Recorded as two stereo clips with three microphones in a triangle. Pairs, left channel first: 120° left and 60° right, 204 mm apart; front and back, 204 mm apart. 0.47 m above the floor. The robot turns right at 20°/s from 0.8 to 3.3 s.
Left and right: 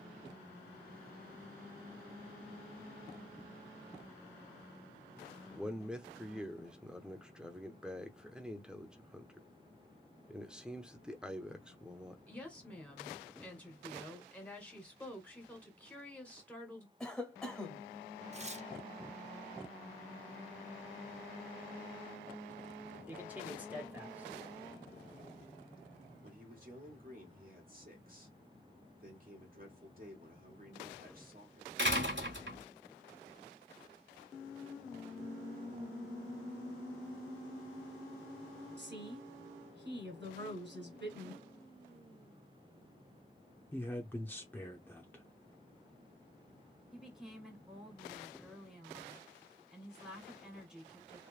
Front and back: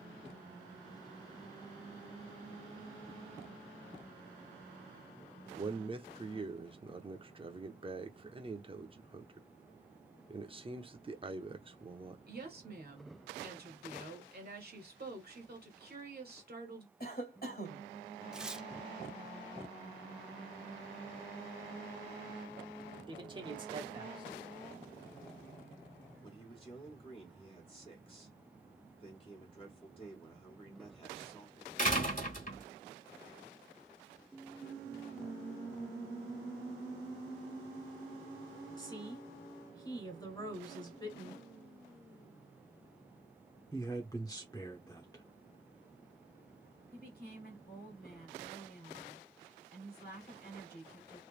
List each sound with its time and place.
5.5 s a man speaking: 140° right, 0.8 m
12.3 s a woman speaking: 160° right, 2 m
17.0 s a cough: 30° left, 1.7 m
18.3 s tearing paper: 95° right, 0.5 m
23.1 s a man speaking: 135° right, 1.4 m
26.2 s a man speaking: 50° right, 1.8 m
31.8 s a door slam: 45° right, 1.5 m
38.8 s a woman speaking: 65° right, 2 m
43.7 s a man speaking: 50° left, 0.9 m
46.9 s a woman speaking: 25° left, 2 m